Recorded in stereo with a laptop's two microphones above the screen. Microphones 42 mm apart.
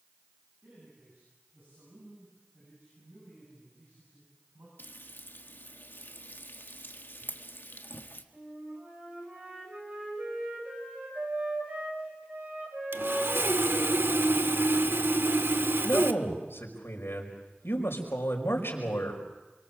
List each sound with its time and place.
0.6 s a man speaking: 60° right (ahead or behind), 8.5 m
4.8 s frying: 60° left (ahead or behind), 1.3 m
8.3 s a flute: 35° right (ahead or behind), 6 m
12.9 s sawing: 65° right (ahead or behind), 1.1 m
15.8 s a man speaking: 70° left (ahead or behind), 5.5 m